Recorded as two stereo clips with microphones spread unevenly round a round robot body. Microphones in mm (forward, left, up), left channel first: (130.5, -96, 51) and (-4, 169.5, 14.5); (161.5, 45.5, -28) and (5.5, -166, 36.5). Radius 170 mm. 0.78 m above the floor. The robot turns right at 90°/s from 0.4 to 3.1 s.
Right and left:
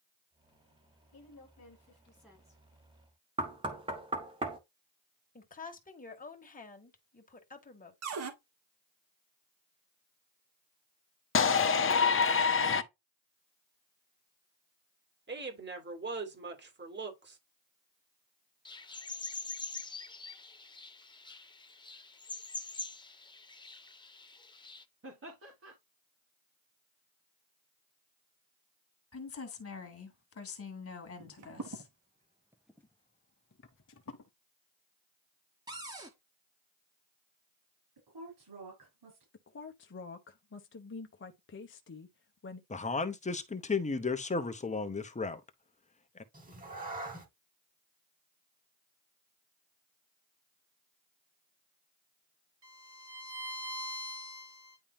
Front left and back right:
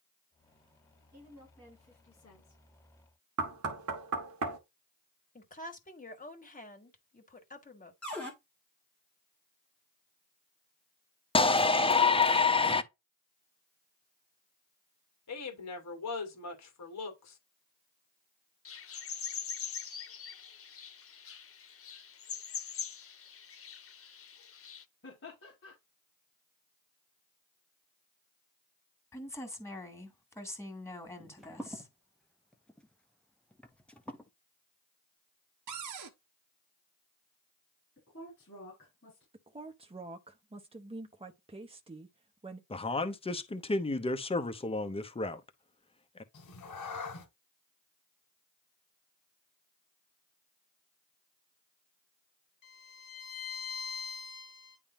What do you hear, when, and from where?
1.1 s a woman speaking: 70° right, 6.5 m; by 2.6 s 60° left, 6.5 m
3.4 s knocking: 175° right, 1.2 m
5.3 s a woman speaking: straight ahead, 1.9 m
8.0 s a cupboard door: 130° left, 1.7 m
11.3 s a shout: 10° right, 1.0 m
15.3 s a woman speaking: 65° left, 2.5 m
18.6 s a bird: 10° left, 0.9 m
25.0 s laughter: 85° left, 2.0 m
29.1 s a woman speaking: 20° right, 2 m
31.2 s footsteps: 155° left, 1.2 m; by 34.3 s 40° right, 1.3 m
35.7 s a cupboard door: 170° right, 1.0 m
38.0 s a woman speaking: 110° left, 4.5 m
39.3 s a woman speaking: 50° right, 0.8 m
42.7 s a man speaking: 5° left, 0.9 m
46.3 s a cat meowing: 55° left, 2.5 m
52.6 s a violin: 90° left, 6.5 m